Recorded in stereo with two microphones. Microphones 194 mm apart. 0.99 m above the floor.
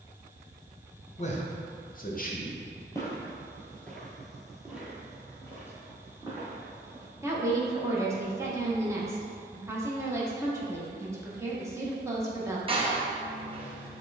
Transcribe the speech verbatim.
"Well," said she, Without waiting for orders, they sat down in the nest, and crossing their legs comfortably, began to prepare the suit of clothes for Bella.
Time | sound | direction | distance
1.2 | a man speaking | 35° left (ahead or behind) | 0.8 m
3.0 | footsteps | 15° left (ahead or behind) | 1.1 m
7.2 | a woman speaking | 15° right (ahead or behind) | 0.9 m
12.7 | a door slam | 30° right (ahead or behind) | 0.6 m